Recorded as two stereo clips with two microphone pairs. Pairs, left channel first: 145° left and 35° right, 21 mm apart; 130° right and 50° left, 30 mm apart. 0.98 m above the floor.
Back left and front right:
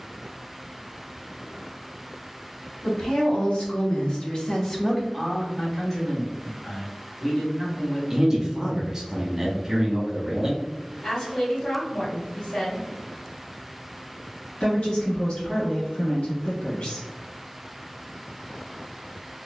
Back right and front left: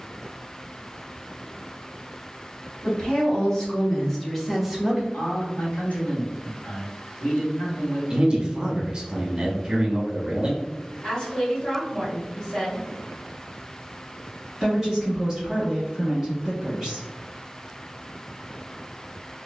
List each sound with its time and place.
2.8 s a woman speaking: 165° left, 1.5 m; by 5.0 s 75° left, 0.5 m
5.1 s a man speaking: 145° right, 1.5 m
8.1 s a man speaking: 25° left, 0.8 m
11.0 s a woman speaking: 175° right, 1.7 m
14.6 s a woman speaking: 120° left, 1.2 m